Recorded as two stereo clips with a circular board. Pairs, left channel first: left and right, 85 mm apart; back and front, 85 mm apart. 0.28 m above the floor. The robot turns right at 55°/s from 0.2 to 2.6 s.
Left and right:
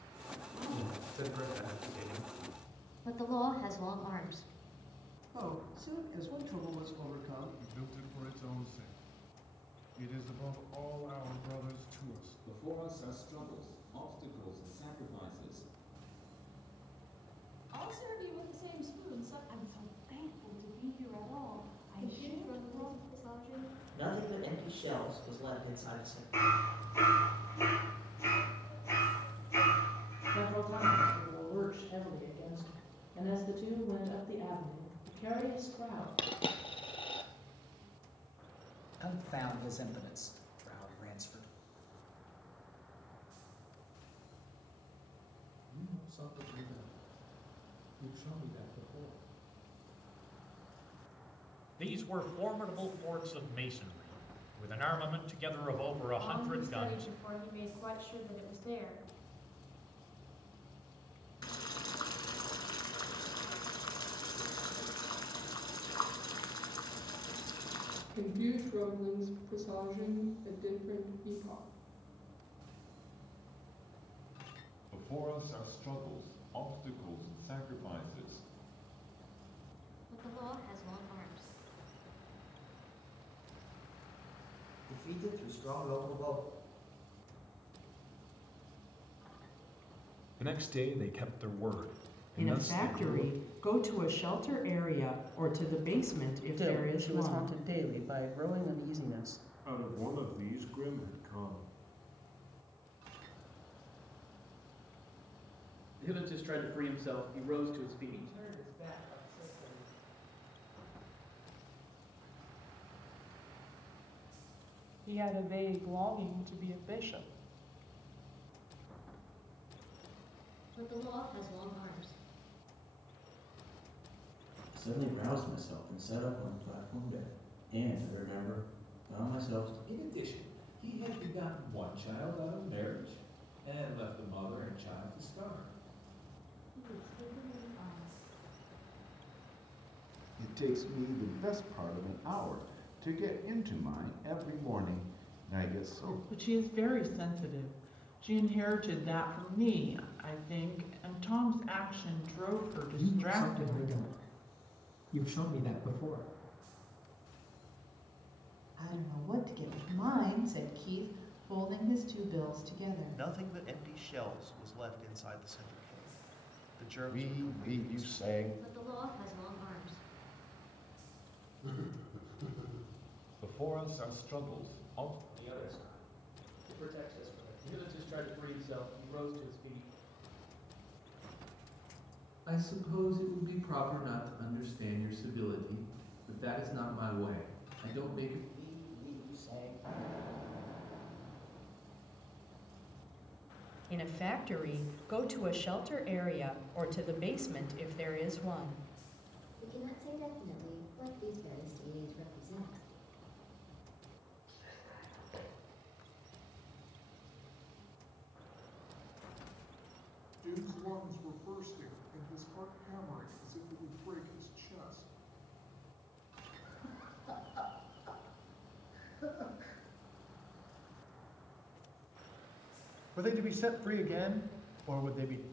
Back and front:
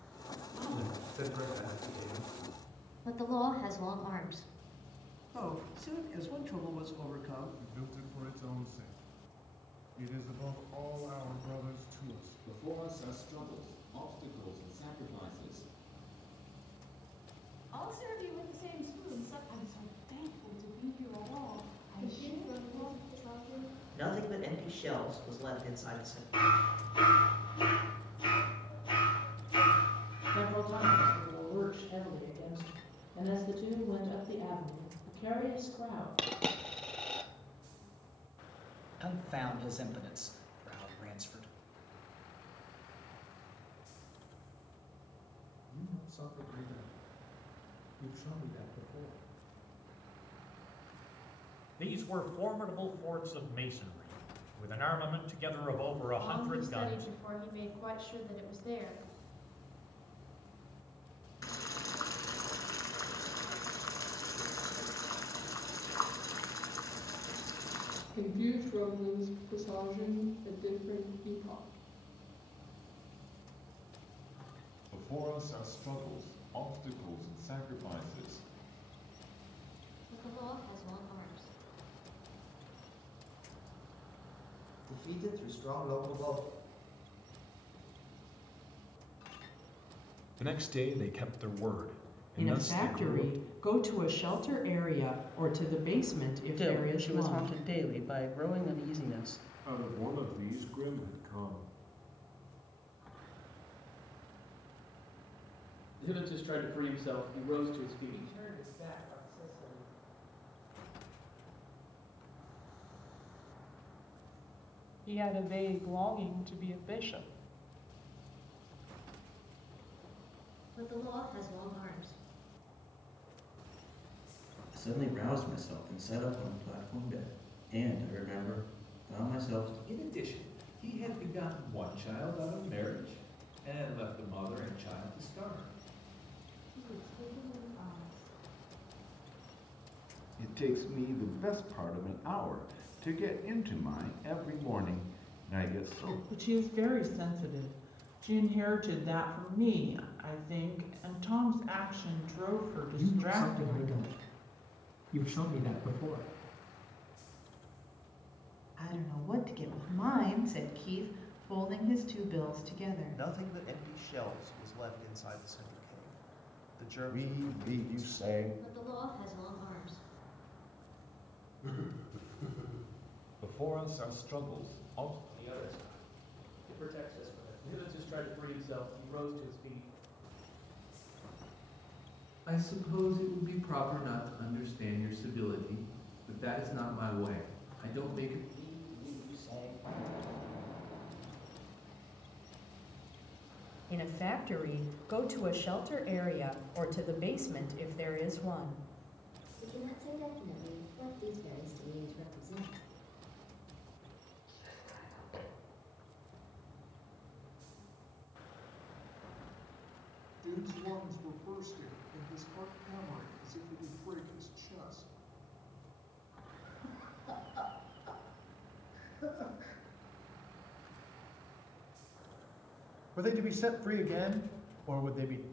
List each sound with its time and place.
0.6 s a woman speaking: 95° right, 2.5 m; by 2.3 s straight ahead, 2.5 m
3.0 s a woman speaking: 135° left, 1.6 m
5.3 s a man speaking: 90° right, 2 m
7.6 s a man speaking: 30° left, 1.3 m
12.5 s a man speaking: 135° left, 5.5 m
17.7 s a woman speaking: 120° right, 2.5 m
19.5 s a woman speaking: 155° right, 2 m
22.0 s a woman speaking: 165° left, 2.5 m
23.9 s a man speaking: 95° right, 5 m
26.3 s hammering: 150° left, 2.5 m
30.3 s a woman speaking: 150° left, 4.5 m
36.2 s a dropped coin: 95° left, 0.8 m
39.0 s a man speaking: 75° left, 1.7 m
45.7 s a man speaking: 130° right, 4 m
51.8 s a man speaking: 165° left, 1.2 m
56.2 s a woman speaking: 150° left, 3 m
61.4 s boiling: 130° left, 0.6 m
68.1 s a woman speaking: 140° right, 3.5 m
74.9 s a man speaking: 145° left, 1.9 m
80.1 s a woman speaking: 175° right, 2 m
84.9 s a man speaking: 145° left, 3.5 m
90.4 s a man speaking: 55° right, 1.0 m
92.4 s a woman speaking: 145° left, 1.9 m
96.6 s a woman speaking: 110° right, 1.2 m
99.7 s a man speaking: 40° right, 1.7 m
106.0 s a man speaking: 155° right, 3.5 m
108.1 s a woman speaking: 145° right, 3.5 m
115.1 s a woman speaking: 120° right, 1.0 m
120.8 s a woman speaking: 125° left, 3.5 m
124.7 s a man speaking: 95° right, 5.5 m
129.9 s a man speaking: 100° right, 5 m
136.8 s a woman speaking: 165° right, 4.5 m
140.4 s a man speaking: 120° right, 1.5 m
146.3 s a woman speaking: 25° left, 1.2 m
153.0 s a man speaking: 105° left, 3 m
158.8 s a woman speaking: 105° right, 2 m
163.1 s a man speaking: 170° right, 1.3 m
167.1 s a man speaking: 25° left, 1.2 m
168.6 s a woman speaking: 170° right, 3 m
171.6 s laughter: 120° right, 4.5 m
173.4 s a man speaking: 135° left, 1.4 m
175.3 s a man speaking: 130° right, 5.5 m
177.6 s a man speaking: 135° right, 5 m
182.5 s a man speaking: 130° right, 4 m
188.5 s a man speaking: 150° right, 7 m
189.8 s an explosion: 175° left, 5.5 m
193.9 s a woman speaking: 170° left, 1.2 m
199.6 s a woman speaking: 140° left, 5 m
204.5 s whispering: 150° right, 4.5 m
210.4 s a woman speaking: 35° right, 2 m
216.7 s laughter: 145° left, 4.5 m
223.2 s a man speaking: 45° right, 1.1 m